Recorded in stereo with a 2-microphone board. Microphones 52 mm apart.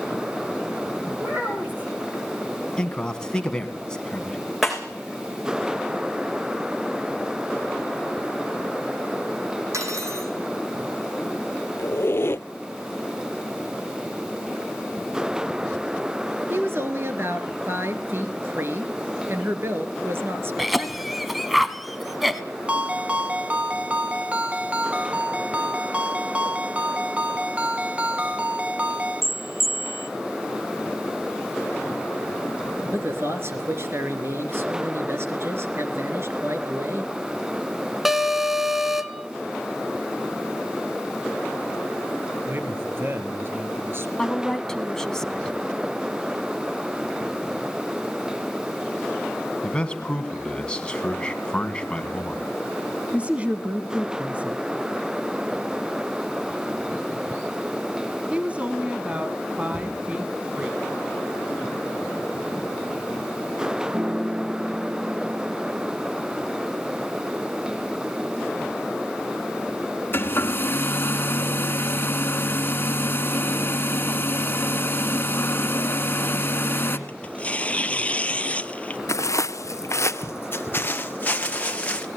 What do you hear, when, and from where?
1.2 s a child speaking: 35° right (ahead or behind), 9.5 m
2.8 s a man speaking: 15° left (ahead or behind), 1.7 m
4.6 s breaking glass: 5° right (ahead or behind), 6 m
9.7 s cutlery clinking: 80° right, 4.5 m
11.8 s a squeak: 55° left (ahead or behind), 0.8 m
16.5 s a woman speaking: 50° right (ahead or behind), 2.5 m
20.6 s a cough: centre (ahead or behind), 1.0 m
22.7 s a ringtone: 25° right (ahead or behind), 1.1 m
29.2 s a bell: 65° left (ahead or behind), 1.0 m
32.9 s a man speaking: 55° right (ahead or behind), 3 m
38.0 s an alarm: 5° right (ahead or behind), 1.1 m
42.5 s a man speaking: 45° right (ahead or behind), 2.5 m
44.2 s a woman speaking: 15° left (ahead or behind), 1.0 m
49.6 s a man speaking: 20° left (ahead or behind), 1.6 m
53.1 s a woman speaking: 25° right (ahead or behind), 1.2 m
58.3 s a woman speaking: 25° right (ahead or behind), 1.4 m
59.7 s a cupboard door: 70° right (ahead or behind), 4.5 m
63.9 s a piano: 50° right (ahead or behind), 2 m
70.1 s a hair dryer: 40° left (ahead or behind), 1.7 m
77.1 s tearing paper: 30° left (ahead or behind), 0.6 m
79.1 s footsteps: 70° left (ahead or behind), 0.8 m; by 82.1 s 25° left (ahead or behind), 1.9 m